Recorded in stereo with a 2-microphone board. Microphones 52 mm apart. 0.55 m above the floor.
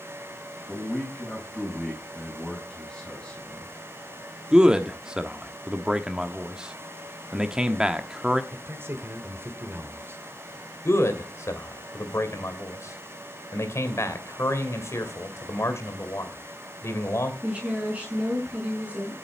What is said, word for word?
For week after week they worked incessantly. Good, said I, with a break in my voice. And they came back, hurrying. Taxi cab and fifty dollars. Good, said I, with a break in my voice. And they came back, hurrying and fearful, to the margin of the water, leaving long... We cherish no petty resentment.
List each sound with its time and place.
0.7 s a man speaking: 10° left (ahead or behind), 5.5 m
4.5 s a man speaking: 15° right (ahead or behind), 1.1 m
8.5 s a man speaking: 50° right (ahead or behind), 1.8 m
10.8 s a man speaking: 65° left (ahead or behind), 2.5 m
17.4 s a woman speaking: 25° right (ahead or behind), 5.5 m